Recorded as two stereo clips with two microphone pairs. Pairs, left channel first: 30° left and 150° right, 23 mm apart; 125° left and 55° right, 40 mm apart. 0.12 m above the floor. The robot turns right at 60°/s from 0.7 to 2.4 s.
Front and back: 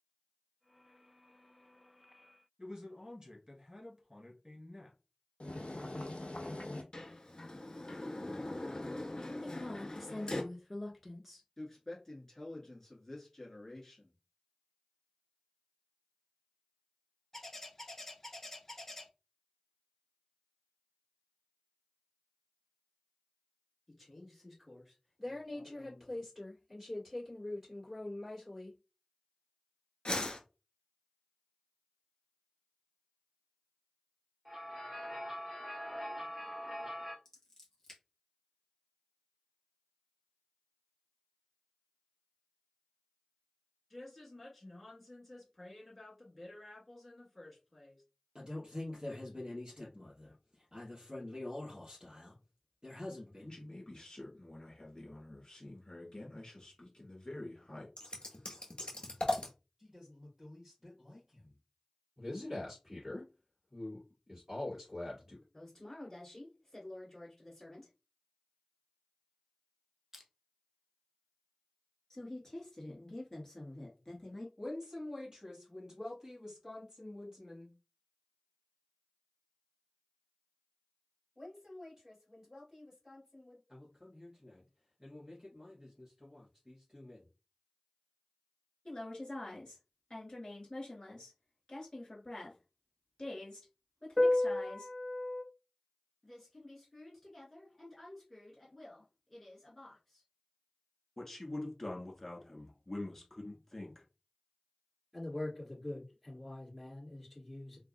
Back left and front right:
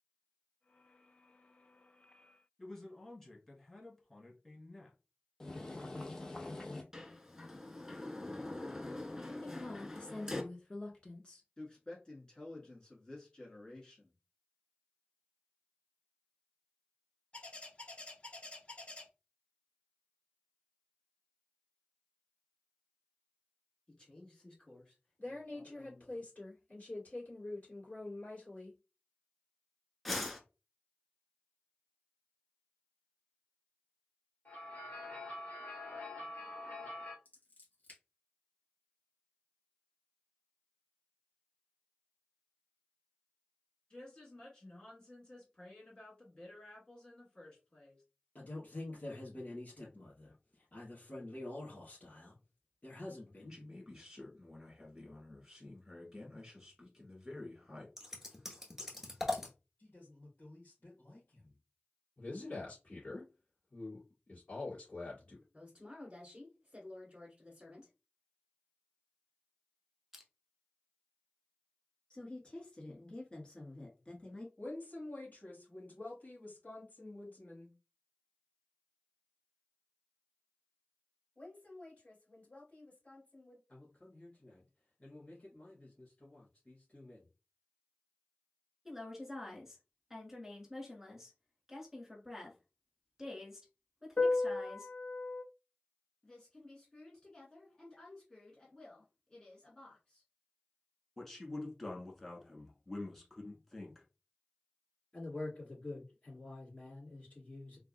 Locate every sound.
2.6 s a man speaking: 165° right, 1.3 m
5.4 s boiling: 50° left, 0.7 m
6.9 s a sliding door: 10° left, 0.6 m
9.4 s a woman speaking: 130° left, 1.1 m
11.6 s a man speaking: 80° left, 1.3 m
17.3 s a bird: 95° left, 0.6 m
23.9 s a man speaking: 125° left, 1.8 m
25.2 s a woman speaking: 125° left, 2.5 m
30.1 s a whoosh: 35° left, 0.7 m
34.5 s a bell: 135° left, 1.7 m
37.2 s scissors: 100° left, 1.9 m
43.9 s a woman speaking: 125° left, 1.8 m
48.4 s a man speaking: 165° left, 2.5 m
53.4 s a man speaking: 15° left, 1.2 m
58.0 s scissors: 20° left, 1.0 m
59.8 s a man speaking: 125° left, 2.5 m
62.2 s a man speaking: 130° left, 2.5 m
65.5 s a woman speaking: 35° right, 1.2 m
70.1 s crushing: 130° right, 0.7 m
72.1 s a woman speaking: 80° left, 1.3 m
74.6 s a woman speaking: 150° left, 2.5 m
81.3 s a woman speaking: 150° left, 2.5 m
83.7 s a man speaking: 150° left, 1.9 m
88.8 s a woman speaking: 15° left, 1.4 m
94.2 s a piano: 135° left, 0.5 m
96.2 s a woman speaking: 115° left, 1.4 m
101.2 s a man speaking: 60° left, 1.1 m
105.1 s a man speaking: 125° left, 2 m